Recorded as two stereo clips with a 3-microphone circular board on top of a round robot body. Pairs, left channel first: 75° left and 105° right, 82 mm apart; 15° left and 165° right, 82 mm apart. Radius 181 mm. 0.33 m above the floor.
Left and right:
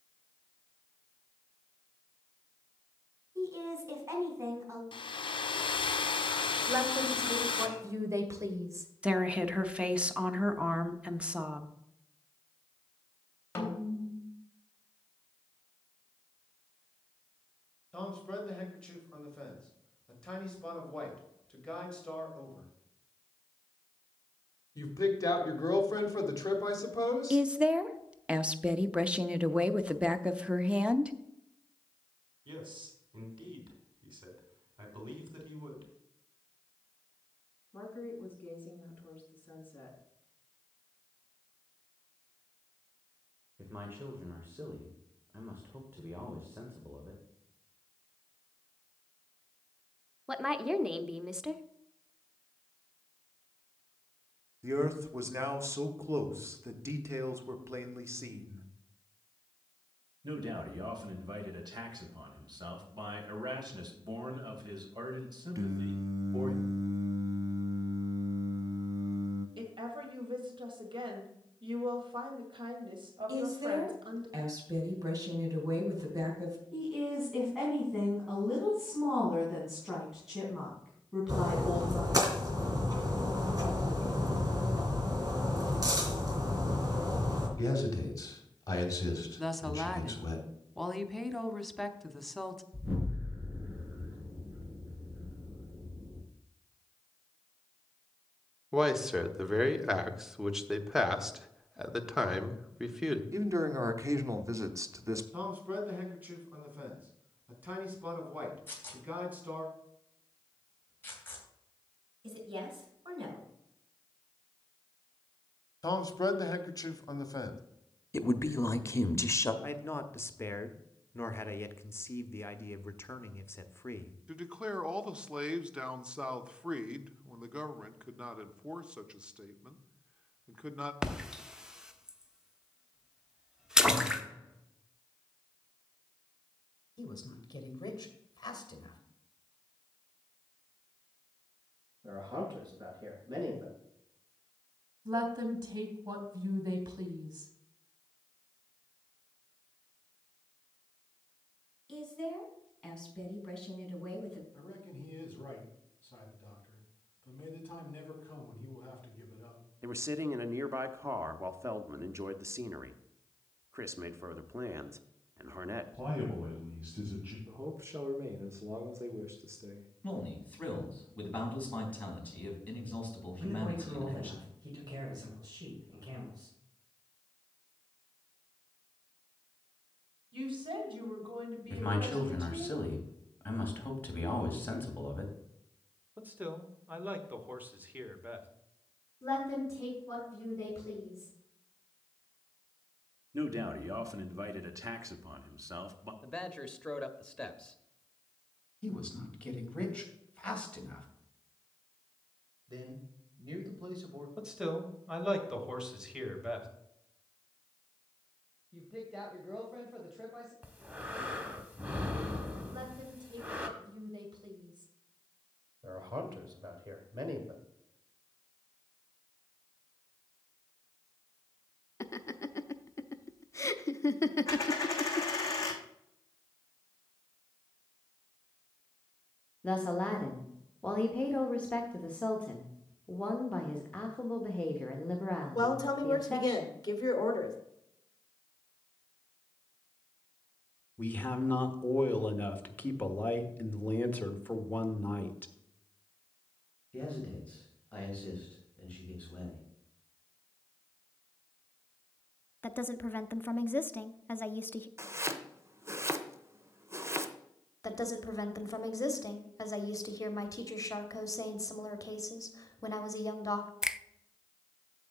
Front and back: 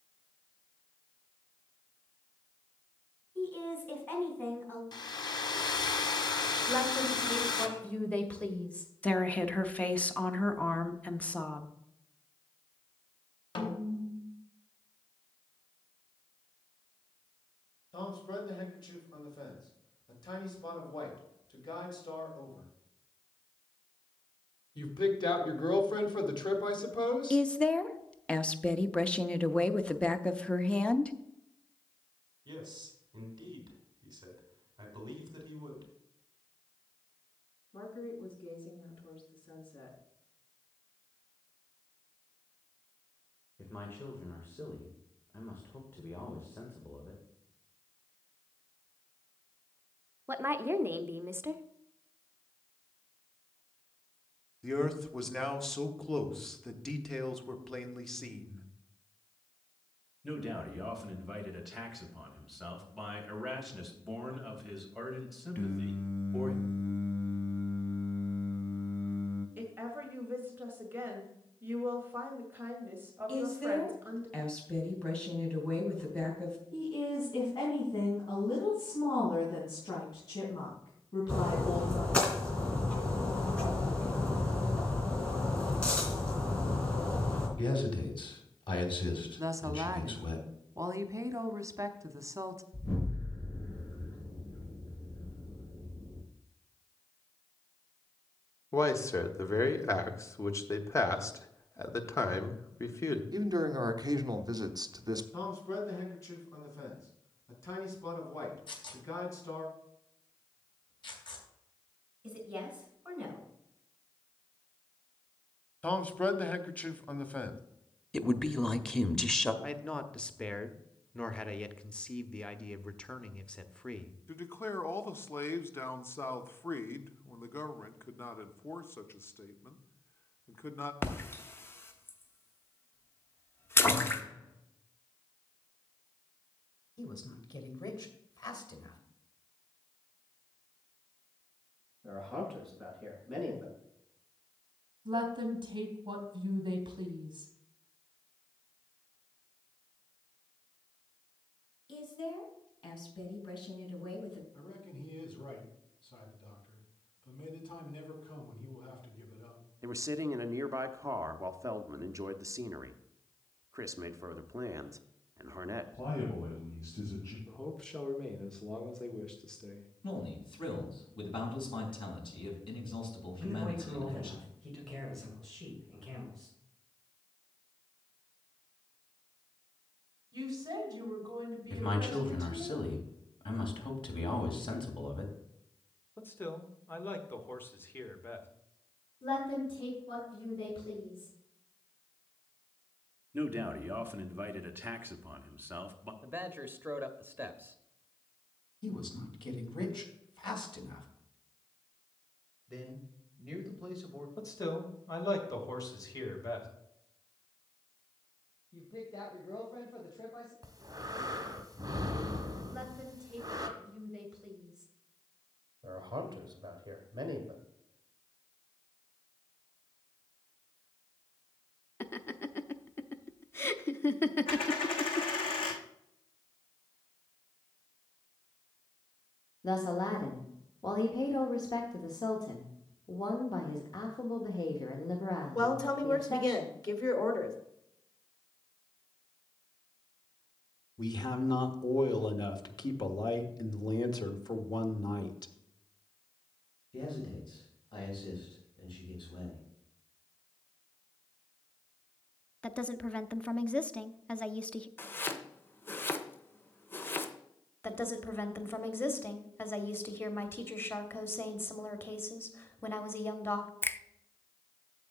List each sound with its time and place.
3.4 s a woman speaking: 50° right, 3.5 m
4.9 s a hair dryer: 55° left, 1.1 m
6.7 s a woman speaking: 60° right, 2 m
9.0 s a woman speaking: 40° right, 1.3 m
13.6 s a snare drum: 15° left, 3 m
17.9 s a man speaking: 5° right, 3 m
24.8 s a woman speaking: 30° left, 2.5 m
27.3 s a woman speaking: 45° right, 1.0 m
32.5 s a man speaking: 130° right, 3.5 m
37.7 s a woman speaking: 5° left, 5 m
43.6 s a man speaking: 45° right, 1.7 m
50.3 s a woman speaking: straight behind, 1.0 m
54.6 s a man speaking: 70° right, 1.8 m
60.2 s a man speaking: 75° right, 3.5 m
65.5 s singing: 55° right, 0.9 m
69.6 s a woman speaking: 100° right, 2 m
73.3 s a woman speaking: 60° right, 3.5 m
76.7 s a woman speaking: 20° right, 3.5 m
81.3 s a splash: 60° right, 3.5 m
87.6 s a man speaking: 25° left, 3 m
89.4 s a woman speaking: 165° left, 1.2 m
92.7 s an explosion: 35° right, 5 m
98.7 s a man speaking: 25° right, 1.4 m
103.3 s a man speaking: 145° right, 1.2 m
105.3 s a man speaking: 35° right, 3.5 m
108.7 s tearing paper: 10° left, 3 m
112.2 s a woman speaking: 90° right, 5.5 m
115.8 s a man speaking: 80° left, 1.3 m
118.1 s a woman speaking: 95° left, 1.1 m
119.6 s a man speaking: 80° left, 1.1 m
124.3 s a man speaking: 30° right, 1.2 m
131.0 s a splash: 25° right, 1.3 m
137.0 s a woman speaking: 45° left, 2.5 m
142.0 s a man speaking: 75° right, 6 m
145.1 s a woman speaking: 140° right, 3 m
151.9 s a woman speaking: 5° right, 5 m
154.5 s a man speaking: 10° left, 4 m
159.8 s a man speaking: 140° right, 1.0 m
165.9 s a man speaking: 35° right, 2.5 m
167.4 s a man speaking: 65° right, 1.6 m
170.0 s a man speaking: 5° left, 4 m
173.4 s a man speaking: 70° right, 3 m
180.3 s a woman speaking: 120° right, 4 m
181.7 s a man speaking: 10° left, 3 m
186.2 s a man speaking: 40° right, 1.7 m
189.2 s a woman speaking: 20° left, 5 m
193.3 s a man speaking: 115° right, 1.6 m
196.2 s a man speaking: 150° left, 1.1 m
198.8 s a woman speaking: straight ahead, 3 m
202.7 s a man speaking: 80° right, 3 m
204.4 s a man speaking: 25° right, 2.5 m
208.7 s a woman speaking: 20° right, 2 m
210.6 s breathing: 165° right, 1.7 m
212.7 s a woman speaking: 85° right, 3 m
215.8 s a man speaking: 135° right, 2.5 m
222.0 s laughter: 55° left, 0.9 m
224.5 s a dropped coin: 20° left, 1.8 m
229.6 s a woman speaking: 5° left, 1.5 m
235.6 s a woman speaking: 45° left, 1.9 m
241.0 s a man speaking: 10° left, 1.6 m
246.9 s a man speaking: straight ahead, 3 m
252.6 s a woman speaking: 70° left, 0.8 m
255.0 s chopping: 50° right, 0.9 m
257.8 s a woman speaking: 65° left, 1.7 m
263.8 s a finger snap: 25° right, 0.7 m